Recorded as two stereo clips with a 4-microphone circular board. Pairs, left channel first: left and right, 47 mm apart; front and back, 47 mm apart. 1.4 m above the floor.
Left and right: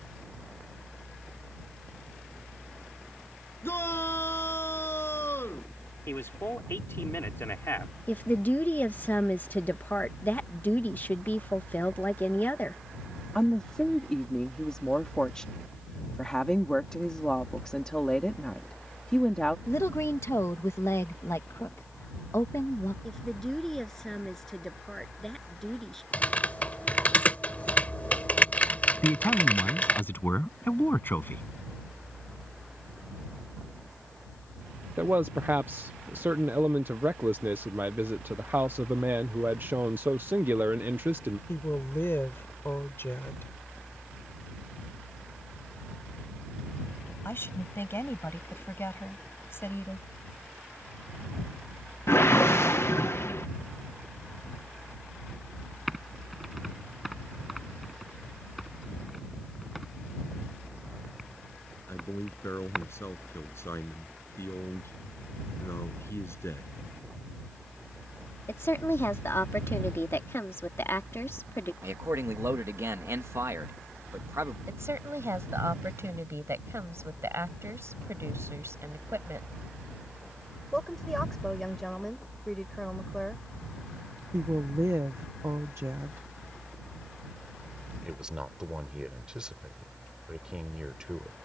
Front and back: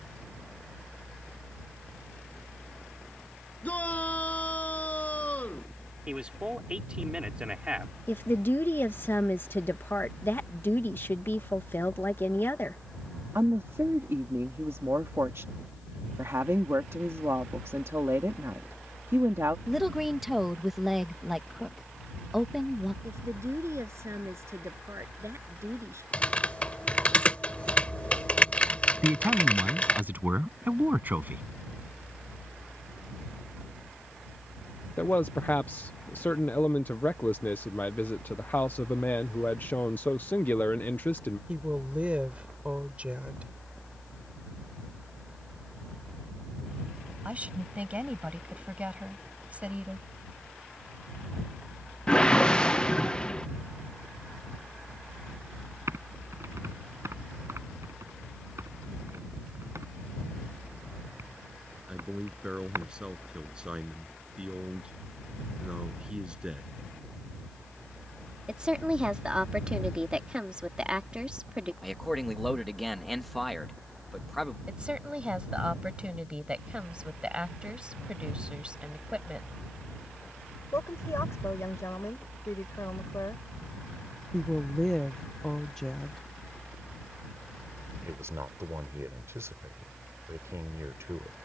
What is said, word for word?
He was full eighteen minutes and a half. If the duty of some is to depart, that duty should be fulfilled like any other. On the third evening he was more fortunate, for having worked in his law books until late at night, he went out. Little green toad with leg like crook. Open look. If the duty of some is to depart, that duty should... The Italian was, as it were, a war trophy. There was, perhaps, a certain element of recklessness in my visit to the house of the man who had shown so singular an interest in... He will live, oh Judd. I shouldn't think anybody could forget her, said Edith. I believe Farrell himself killed Simon. The old... No, he is dead. It certainly has the opportunity that comes with the actors, produ- I accordingly loaded again and fired, but probably... It certainly has the opportunity that comes with the actors, producers, and equipment. Welcome to the Oxbow, young gentlemen, greeted Colonel McClure. He will live, oh Judd. It was not the one he had anticipated, but it came near to it.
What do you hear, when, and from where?
3.6 s a shout: 55° left
6.1 s a man speaking: 115° left
8.1 s a woman speaking: 40° left
13.3 s a woman speaking: 160° left
19.7 s a woman speaking: 95° left
23.0 s a woman speaking: 170° left
26.1 s typing on a keyboard: 50° left
29.0 s a man speaking: 130° left
35.0 s a man speaking: 45° right
41.5 s a woman speaking: 120° left
47.2 s a woman speaking: 120° left
52.1 s a whoosh: 70° left
55.9 s typing on a keyboard: 175° left
61.9 s a man speaking: 110° left
68.5 s a woman speaking: 110° left
71.8 s a man speaking: 90° right
74.7 s a woman speaking: 110° right
80.7 s a woman speaking: 5° left
84.3 s a woman speaking: 75° right
88.0 s a man speaking: 165° right